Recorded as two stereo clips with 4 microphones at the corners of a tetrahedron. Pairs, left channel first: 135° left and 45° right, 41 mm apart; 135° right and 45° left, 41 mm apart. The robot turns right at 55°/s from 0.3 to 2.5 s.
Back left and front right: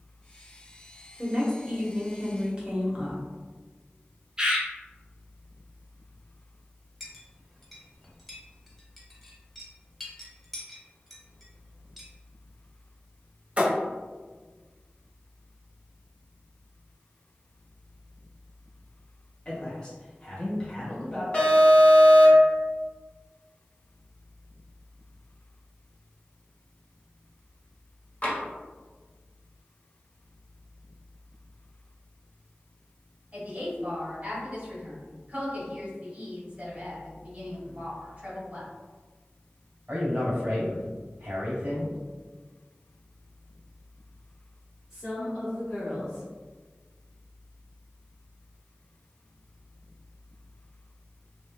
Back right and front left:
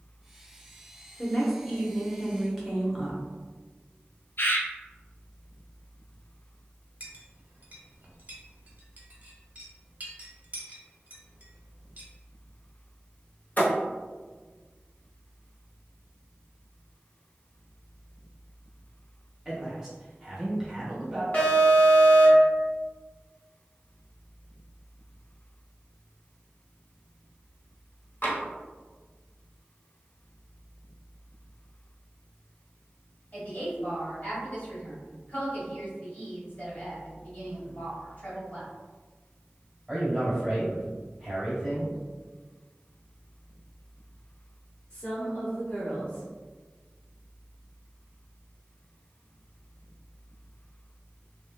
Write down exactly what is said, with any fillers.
The next evening Henry came up. At last, having paddled about, at the eighth bar, after this return, Kullak adheres to the E instead of F at the beginning of the bar, treble clef. Are you not afraid of Harry thing? Some of the girls.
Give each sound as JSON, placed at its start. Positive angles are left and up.
{"t": 1.2, "sound": "a woman speaking", "azimuth_deg": -110, "distance_m": 0.8}
{"t": 4.4, "sound": "a bird", "azimuth_deg": -115, "distance_m": 0.5}
{"t": 7.0, "sound": "a clink", "azimuth_deg": 45, "distance_m": 0.9}
{"t": 13.6, "sound": "a thud", "azimuth_deg": -100, "distance_m": 0.7}
{"t": 19.4, "sound": "a man speaking", "azimuth_deg": 110, "distance_m": 0.8}
{"t": 21.3, "sound": "an alarm", "azimuth_deg": 180, "distance_m": 1.3}
{"t": 28.2, "sound": "tapping", "azimuth_deg": -175, "distance_m": 1.0}
{"t": 33.3, "sound": "a woman speaking", "azimuth_deg": -90, "distance_m": 1.9}
{"t": 39.9, "sound": "a man speaking", "azimuth_deg": -55, "distance_m": 1.9}
{"t": 44.9, "sound": "a woman speaking", "azimuth_deg": -110, "distance_m": 1.5}